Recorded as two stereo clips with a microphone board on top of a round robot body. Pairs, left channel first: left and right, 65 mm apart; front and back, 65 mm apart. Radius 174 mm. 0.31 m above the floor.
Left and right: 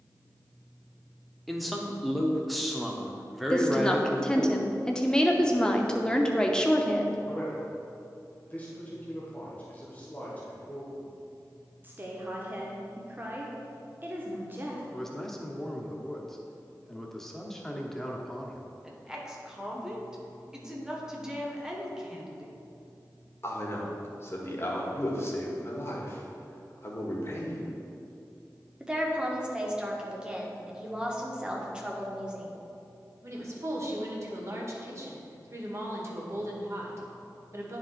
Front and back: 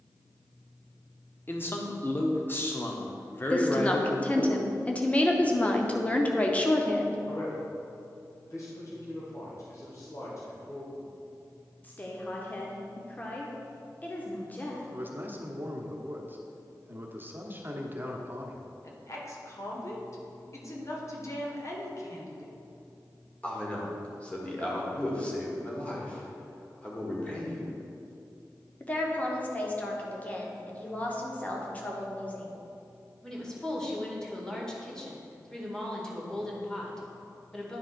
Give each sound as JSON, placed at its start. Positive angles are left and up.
{"t": 1.5, "sound": "a man speaking", "azimuth_deg": 0, "distance_m": 1.1}
{"t": 3.5, "sound": "a woman speaking", "azimuth_deg": 30, "distance_m": 0.9}
{"t": 7.3, "sound": "a man speaking", "azimuth_deg": 25, "distance_m": 1.8}
{"t": 11.8, "sound": "a woman speaking", "azimuth_deg": -50, "distance_m": 1.2}
{"t": 14.9, "sound": "a man speaking", "azimuth_deg": 170, "distance_m": 1.2}
{"t": 18.8, "sound": "a woman speaking", "azimuth_deg": -10, "distance_m": 1.7}
{"t": 23.4, "sound": "a man speaking", "azimuth_deg": 65, "distance_m": 1.8}
{"t": 28.8, "sound": "a woman speaking", "azimuth_deg": -30, "distance_m": 1.5}
{"t": 33.2, "sound": "a woman speaking", "azimuth_deg": -75, "distance_m": 2.0}